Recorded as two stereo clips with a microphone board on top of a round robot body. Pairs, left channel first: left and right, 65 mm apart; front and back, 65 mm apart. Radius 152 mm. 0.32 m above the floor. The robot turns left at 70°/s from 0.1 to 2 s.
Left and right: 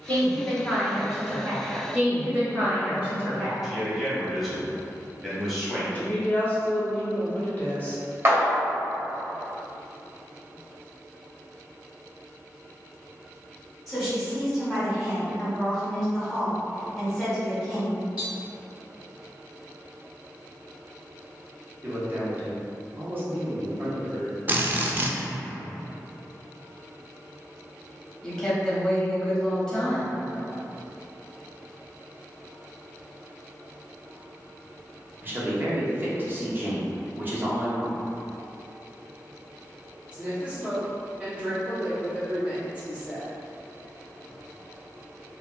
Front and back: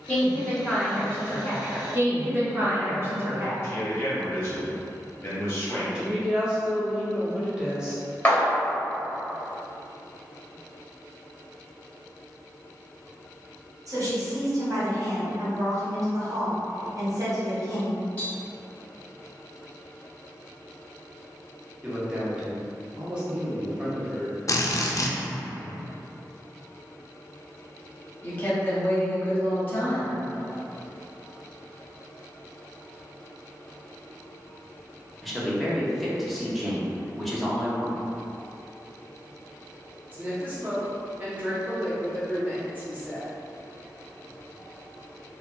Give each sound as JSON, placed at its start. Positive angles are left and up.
{"t": 0.1, "sound": "a woman speaking", "azimuth_deg": 50, "distance_m": 1.4}
{"t": 1.9, "sound": "a woman speaking", "azimuth_deg": -145, "distance_m": 1.5}
{"t": 3.6, "sound": "a man speaking", "azimuth_deg": -20, "distance_m": 1.2}
{"t": 6.0, "sound": "a woman speaking", "azimuth_deg": 115, "distance_m": 1.3}
{"t": 8.2, "sound": "a clap", "azimuth_deg": -65, "distance_m": 1.7}
{"t": 13.9, "sound": "a woman speaking", "azimuth_deg": 180, "distance_m": 1.5}
{"t": 18.2, "sound": "tapping", "azimuth_deg": -40, "distance_m": 1.5}
{"t": 21.8, "sound": "a man speaking", "azimuth_deg": -110, "distance_m": 1.0}
{"t": 24.5, "sound": "a drill", "azimuth_deg": -30, "distance_m": 0.5}
{"t": 28.2, "sound": "a woman speaking", "azimuth_deg": 20, "distance_m": 1.0}
{"t": 35.2, "sound": "a man speaking", "azimuth_deg": -90, "distance_m": 0.9}
{"t": 40.1, "sound": "a woman speaking", "azimuth_deg": -145, "distance_m": 1.5}